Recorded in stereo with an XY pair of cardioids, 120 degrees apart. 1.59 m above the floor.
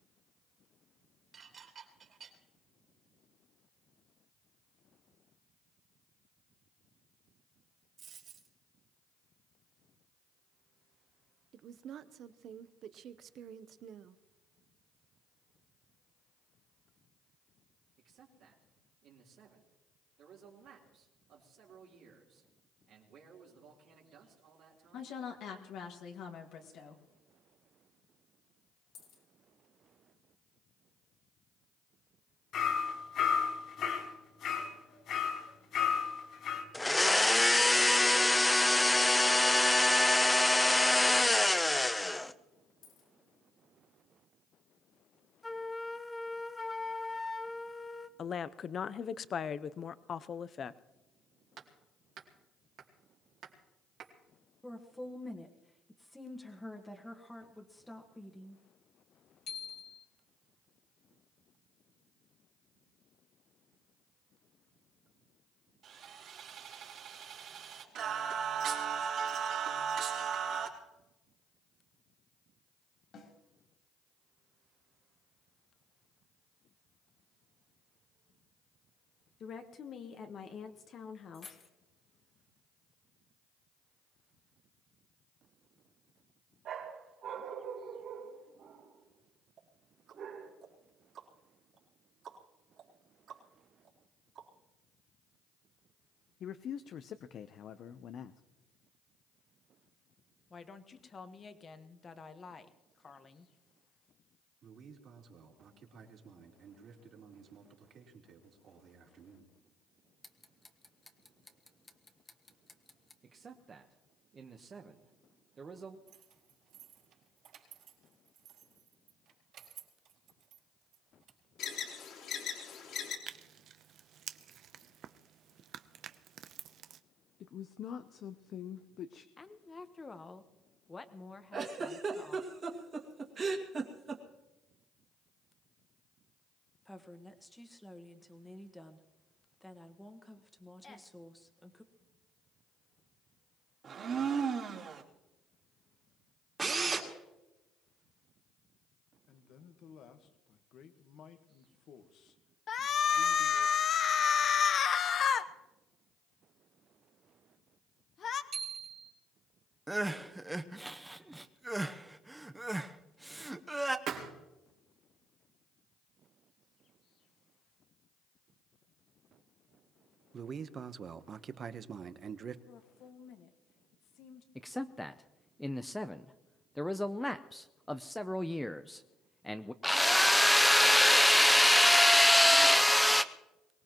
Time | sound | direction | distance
1.3 | dishes clattering | 45° right | 3.5 m
8.0 | a dropped coin | 50° right | 3.5 m
11.5 | a woman speaking | 60° right | 0.8 m
18.0 | a man speaking | 70° right | 3.5 m
24.9 | a woman speaking | 65° left | 1.9 m
28.9 | a dropped coin | 60° left | 3 m
32.5 | hammering | 55° left | 4 m
36.7 | a blender | 10° left | 0.7 m
42.8 | a dropped coin | 70° left | 5.5 m
45.4 | a flute | 15° left | 0.8 m
48.2 | a woman speaking | 40° left | 0.6 m
51.6 | hammering | 60° right | 3 m
54.6 | a woman speaking | 5° left | 1.6 m
59.5 | a bicycle bell | 55° left | 2 m
65.8 | sawing | 60° right | 4 m
68.0 | singing | 65° right | 3.5 m
73.1 | a snare drum | 55° left | 3.5 m
79.4 | a woman speaking | 50° left | 1.2 m
81.3 | keys jangling | 40° left | 1.7 m
86.7 | a dog barking | 60° right | 3.5 m
89.6 | ticking | 60° right | 3.5 m
96.4 | a man speaking | 55° left | 0.7 m
100.5 | a woman speaking | 30° left | 1.3 m
104.6 | a man speaking | 55° right | 3.5 m
110.2 | ticking | 15° left | 1.1 m
113.2 | a man speaking | 35° right | 1.1 m
116.1 | keys jangling | 70° right | 5 m
121.6 | an alarm | 60° left | 3.5 m
123.3 | tearing paper | 60° right | 0.7 m
127.4 | a woman speaking | 50° left | 0.7 m
129.4 | a woman speaking | 20° left | 1.2 m
131.5 | a giggle | 40° right | 2 m
136.8 | a woman speaking | 5° left | 1.6 m
140.8 | a woman speaking | 25° left | 1.8 m
143.8 | a blender | 50° right | 3 m
146.6 | a drill | 25° right | 2.5 m
149.3 | a man speaking | 65° left | 1.3 m
152.7 | a shout | 45° left | 0.9 m
158.5 | a bicycle bell | 50° right | 3 m
159.9 | crying | 10° right | 0.8 m
164.1 | a thud | 65° right | 3 m
170.3 | a man speaking | 40° right | 0.9 m
172.7 | a woman speaking | 70° left | 1.7 m
174.6 | a man speaking | 5° left | 0.6 m
179.8 | a drill | straight ahead | 0.6 m